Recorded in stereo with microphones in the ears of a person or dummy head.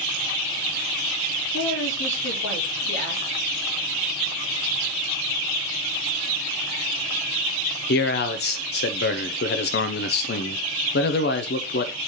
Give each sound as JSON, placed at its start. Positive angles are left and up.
{"t": 1.5, "sound": "a woman speaking", "side_deg": 75, "distance_m": 2.0}
{"t": 7.9, "sound": "a man speaking", "side_deg": 55, "distance_m": 0.5}